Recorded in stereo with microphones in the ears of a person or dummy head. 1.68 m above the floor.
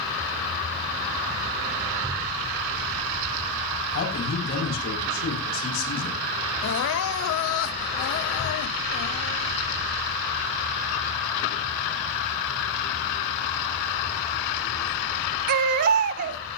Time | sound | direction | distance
3.9 | a man speaking | 70° left (ahead or behind) | 6 m
6.6 | crying | 75° left (ahead or behind) | 0.9 m
15.5 | a baby crying | 50° right (ahead or behind) | 0.9 m